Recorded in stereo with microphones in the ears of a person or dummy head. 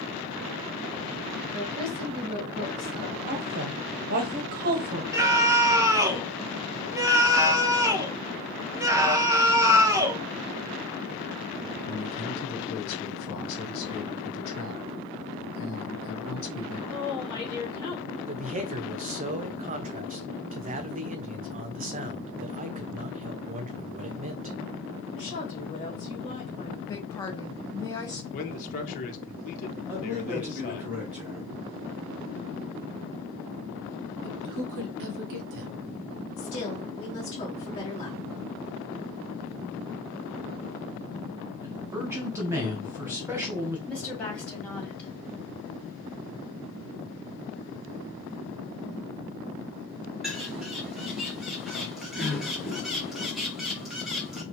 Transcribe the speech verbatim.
The person who wrote books like Opera, Michael Colford. No! No! No! When we came to the place where the fox had escaped with the trap, and at once we went, oh, my dear Count. The behavior was so in contrast to that of the Indians on the Sound that I could not help wondering what it meant. Shanti, what else you like? Beg pardon, may I... When the structure is completed, I believe that to be the correct term. Who could ever get them? Still, we must hope for better luck. An urgent demand for special... Mister Baxter nodded.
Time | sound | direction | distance
1.5 | a woman speaking | 30° right (ahead or behind) | 1.8 m
3.2 | a woman speaking | 50° right (ahead or behind) | 1.0 m
5.1 | a scream | 15° right (ahead or behind) | 1.1 m
11.9 | a man speaking | 75° left (ahead or behind) | 1.3 m
16.9 | a woman speaking | 25° left (ahead or behind) | 2.5 m
18.3 | a man speaking | 35° right (ahead or behind) | 0.6 m
25.1 | a woman speaking | 30° left (ahead or behind) | 1.6 m
26.9 | a woman speaking | 15° left (ahead or behind) | 0.7 m
28.3 | a man speaking | 40° left (ahead or behind) | 1.0 m
29.9 | a man speaking | 10° right (ahead or behind) | 1.2 m
34.2 | a man speaking | 60° right (ahead or behind) | 0.8 m
36.4 | a woman speaking | 30° left (ahead or behind) | 1.7 m
41.6 | a man speaking | 15° right (ahead or behind) | 1.3 m
43.9 | a woman speaking | 5° left (ahead or behind) | 2.5 m
50.2 | a bird | centre (ahead or behind) | 1.2 m